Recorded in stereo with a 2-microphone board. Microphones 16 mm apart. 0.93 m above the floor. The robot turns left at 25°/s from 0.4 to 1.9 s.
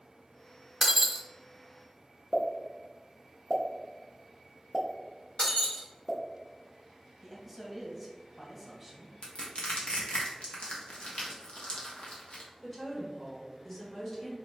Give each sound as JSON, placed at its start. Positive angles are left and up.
{"t": 0.8, "sound": "breaking glass", "side_deg": -20, "distance_m": 0.6}
{"t": 2.3, "sound": "a pop", "side_deg": -10, "distance_m": 0.7}
{"t": 5.4, "sound": "breaking glass", "side_deg": 80, "distance_m": 2.0}
{"t": 7.2, "sound": "a man speaking", "side_deg": 0, "distance_m": 1.1}
{"t": 9.2, "sound": "crushing", "side_deg": 85, "distance_m": 1.0}
{"t": 12.6, "sound": "a woman speaking", "side_deg": 20, "distance_m": 1.5}